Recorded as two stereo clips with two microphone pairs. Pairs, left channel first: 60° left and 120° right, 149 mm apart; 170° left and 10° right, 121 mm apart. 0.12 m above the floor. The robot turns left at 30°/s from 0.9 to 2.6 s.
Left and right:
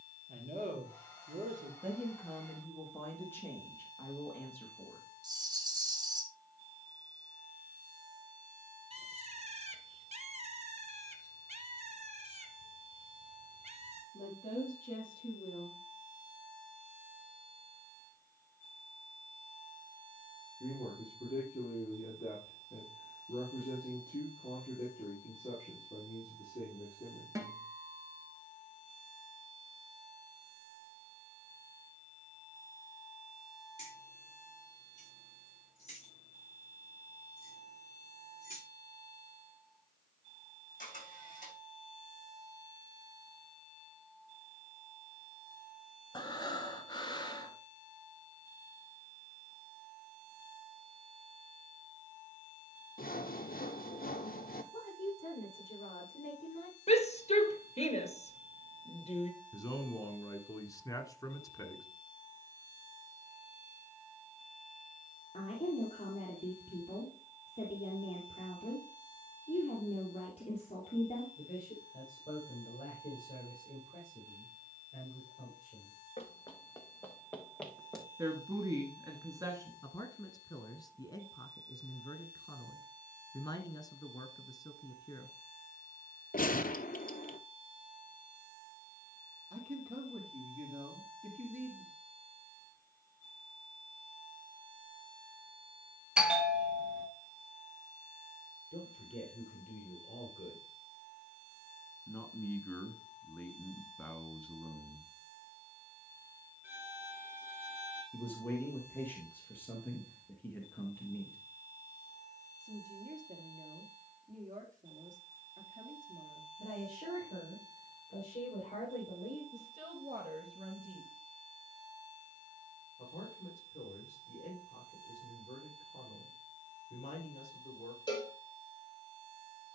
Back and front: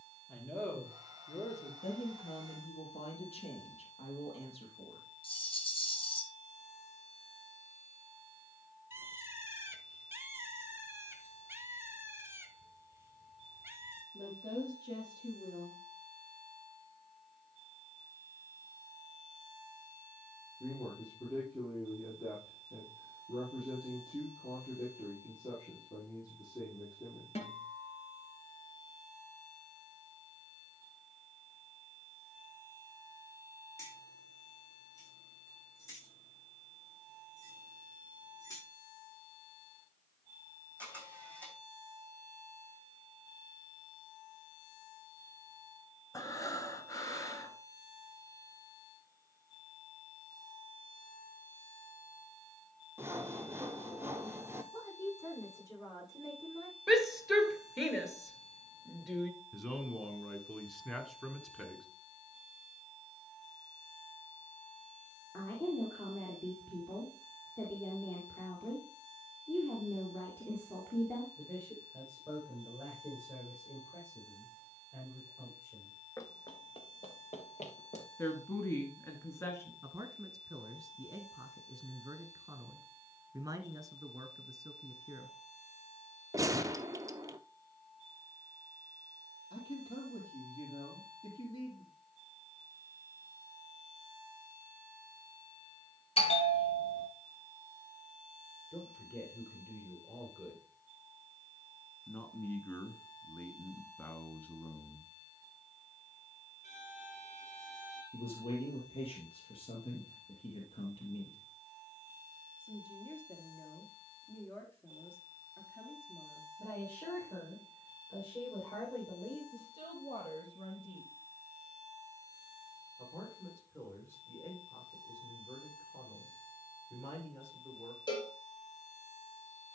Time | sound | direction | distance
0.3 | a man speaking | 115° right | 3.5 m
1.8 | a woman speaking | 160° left | 4 m
5.2 | a rattle | 170° right | 1.8 m
8.9 | a bird | 80° right | 1.2 m
14.1 | a woman speaking | 115° left | 5.5 m
20.6 | a man speaking | 110° left | 4.5 m
27.4 | a guitar | straight behind | 3 m
33.8 | keys jangling | 105° left | 7.5 m
40.8 | a camera shutter | 90° left | 8 m
46.1 | breathing | 115° left | 1.4 m
53.0 | sawing | 60° left | 0.8 m
54.7 | a woman speaking | 105° left | 8 m
56.9 | a shout | 80° left | 1.8 m
59.5 | a man speaking | 85° left | 1.3 m
65.3 | a woman speaking | 100° left | 3 m
71.4 | a man speaking | 95° left | 5 m
76.2 | running footsteps | 105° left | 1.0 m
78.2 | a woman speaking | 150° right | 1.4 m
79.8 | a man speaking | 20° left | 1.4 m
86.3 | a gunshot | 50° left | 0.6 m
89.5 | a man speaking | 150° right | 4 m
96.2 | a bell | 160° left | 1.2 m
98.7 | a man speaking | 95° left | 4 m
102.1 | a man speaking | 130° left | 1.1 m
106.6 | a violin | 170° left | 2.0 m
108.1 | a man speaking | 140° left | 2 m
112.6 | a woman speaking | 125° right | 3 m
116.6 | a woman speaking | 95° left | 6.5 m
119.5 | a woman speaking | 150° right | 3.5 m
123.0 | a man speaking | 100° left | 6 m
128.1 | a cowbell | 120° left | 2 m